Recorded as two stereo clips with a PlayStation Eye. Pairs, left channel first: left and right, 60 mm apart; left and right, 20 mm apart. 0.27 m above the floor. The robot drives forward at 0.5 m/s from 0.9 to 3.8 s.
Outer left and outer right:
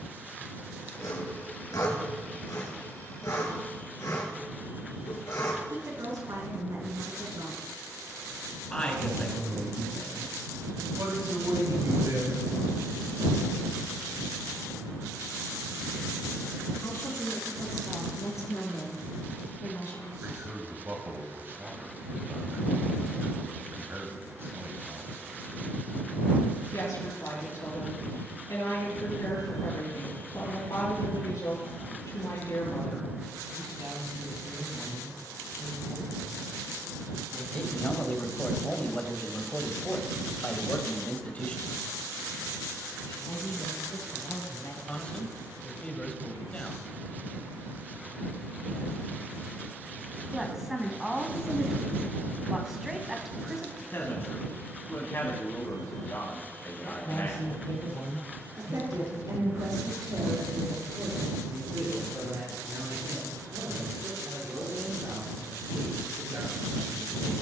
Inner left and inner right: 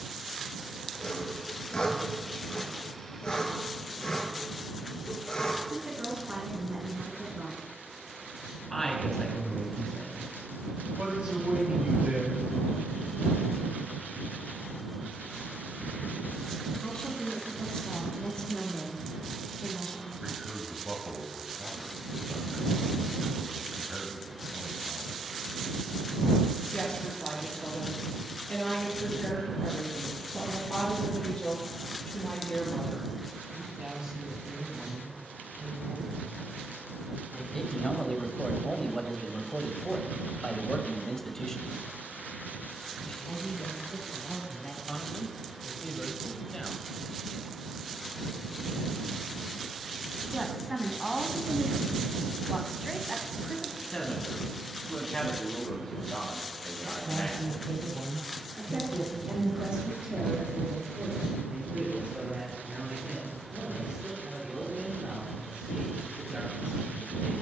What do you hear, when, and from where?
1.0 s sawing: 75° left (ahead or behind), 3 m; by 5.6 s 60° left (ahead or behind), 3.5 m
5.7 s a woman speaking: 65° right (ahead or behind), 3 m
8.7 s a woman speaking: 20° left (ahead or behind), 3.5 m
11.0 s a man speaking: 75° right (ahead or behind), 5.5 m
16.8 s a woman speaking: 60° left (ahead or behind), 4 m
20.2 s a man speaking: 40° right (ahead or behind), 1.4 m
26.7 s a woman speaking: 75° left (ahead or behind), 4.5 m
33.5 s a man speaking: 50° right (ahead or behind), 2.5 m
37.5 s a man speaking: 25° left (ahead or behind), 1.2 m
43.0 s a man speaking: 75° left (ahead or behind), 3.5 m
44.9 s a man speaking: 20° left (ahead or behind), 1.2 m
50.3 s a woman speaking: 5° right (ahead or behind), 1.7 m
53.8 s a man speaking: 40° left (ahead or behind), 2 m
56.8 s a man speaking: 50° left (ahead or behind), 1.7 m
58.6 s a woman speaking: 75° right (ahead or behind), 5.5 m
61.5 s a man speaking: 70° right (ahead or behind), 5 m